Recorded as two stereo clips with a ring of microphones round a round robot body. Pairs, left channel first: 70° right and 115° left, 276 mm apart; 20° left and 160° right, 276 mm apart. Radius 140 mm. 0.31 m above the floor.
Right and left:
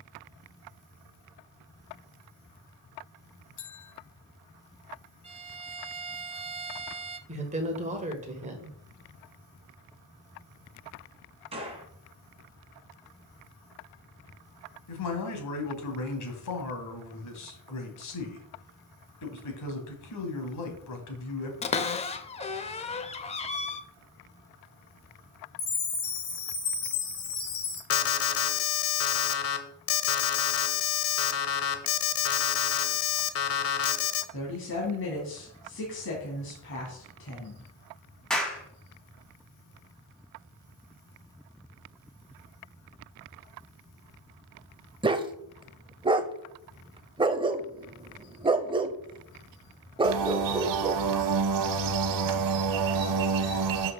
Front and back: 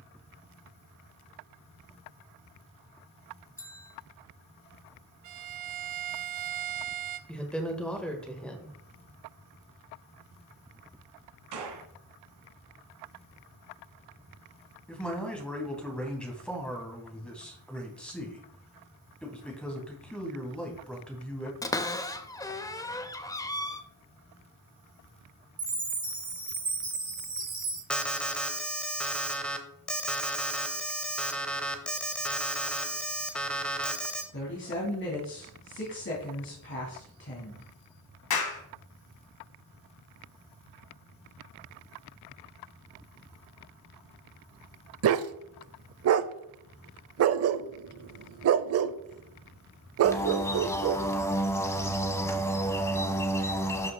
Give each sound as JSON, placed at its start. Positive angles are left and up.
{"t": 3.6, "sound": "a bell", "azimuth_deg": -55, "distance_m": 1.8}
{"t": 5.2, "sound": "a violin", "azimuth_deg": -175, "distance_m": 0.7}
{"t": 7.3, "sound": "a woman speaking", "azimuth_deg": 105, "distance_m": 1.5}
{"t": 11.5, "sound": "a gunshot", "azimuth_deg": -175, "distance_m": 1.8}
{"t": 14.9, "sound": "a man speaking", "azimuth_deg": -65, "distance_m": 2.5}
{"t": 21.6, "sound": "a cupboard door", "azimuth_deg": -35, "distance_m": 0.7}
{"t": 25.6, "sound": "a chime", "azimuth_deg": -85, "distance_m": 3.0}
{"t": 27.9, "sound": "an alarm", "azimuth_deg": -65, "distance_m": 1.0}
{"t": 34.3, "sound": "a woman speaking", "azimuth_deg": -25, "distance_m": 2.0}
{"t": 38.3, "sound": "a clap", "azimuth_deg": 20, "distance_m": 2.5}
{"t": 45.0, "sound": "a dog barking", "azimuth_deg": 180, "distance_m": 0.6}
{"t": 50.0, "sound": "a bird", "azimuth_deg": 105, "distance_m": 1.0}